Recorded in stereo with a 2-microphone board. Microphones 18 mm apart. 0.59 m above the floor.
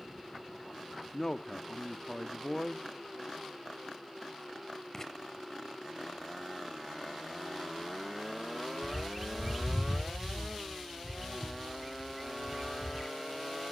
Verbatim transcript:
No, Captain, replied the boy.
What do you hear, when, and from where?
1.1 s a man speaking: 30° left (ahead or behind), 0.7 m
4.9 s writing: 25° left (ahead or behind), 1.2 m
8.8 s a bird: 15° right (ahead or behind), 0.6 m